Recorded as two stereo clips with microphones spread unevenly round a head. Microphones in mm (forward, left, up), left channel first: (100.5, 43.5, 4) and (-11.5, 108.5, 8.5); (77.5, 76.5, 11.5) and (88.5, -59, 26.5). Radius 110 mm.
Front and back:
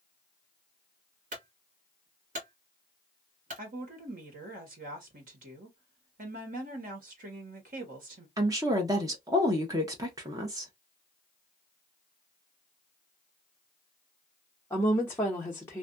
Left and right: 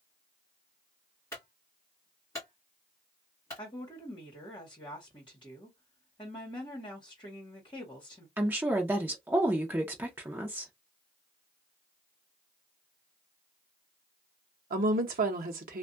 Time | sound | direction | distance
1.3 | a clunk | 165° left | 1.4 m
3.6 | a woman speaking | 160° left | 1.2 m
8.4 | a woman speaking | 160° right | 0.6 m
14.7 | a woman speaking | 105° right | 0.7 m